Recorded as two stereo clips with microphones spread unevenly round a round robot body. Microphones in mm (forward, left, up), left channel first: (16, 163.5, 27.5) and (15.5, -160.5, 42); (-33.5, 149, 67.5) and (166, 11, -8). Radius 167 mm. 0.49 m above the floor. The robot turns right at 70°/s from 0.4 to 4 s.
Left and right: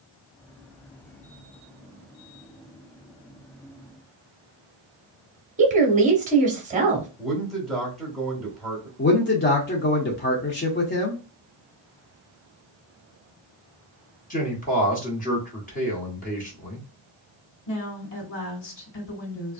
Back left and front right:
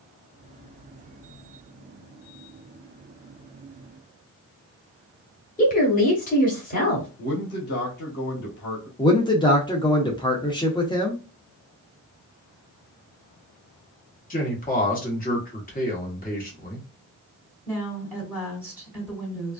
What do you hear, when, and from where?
5.6 s a woman speaking: 150° right, 1.0 m
7.2 s a man speaking: 170° left, 1.1 m
9.0 s a man speaking: 60° left, 0.8 m
14.3 s a man speaking: 90° left, 1.4 m
17.7 s a woman speaking: 50° left, 1.9 m